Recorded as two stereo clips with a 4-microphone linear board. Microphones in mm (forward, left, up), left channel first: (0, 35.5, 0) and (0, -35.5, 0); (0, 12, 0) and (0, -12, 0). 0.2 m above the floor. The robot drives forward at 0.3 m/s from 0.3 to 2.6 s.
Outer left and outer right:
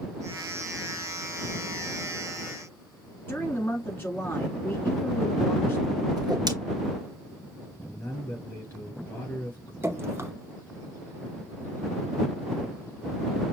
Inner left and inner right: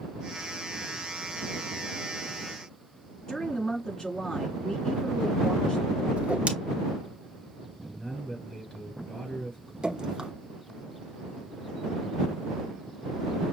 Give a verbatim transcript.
During the month of July, we eagerly watched none but little daughter of God.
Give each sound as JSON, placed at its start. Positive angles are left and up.
{"t": 3.3, "sound": "a woman speaking", "side_deg": 30, "distance_m": 1.8}
{"t": 6.2, "sound": "a whoosh", "side_deg": -65, "distance_m": 1.0}
{"t": 7.8, "sound": "a man speaking", "side_deg": 30, "distance_m": 3.5}
{"t": 9.8, "sound": "dripping", "side_deg": -35, "distance_m": 1.0}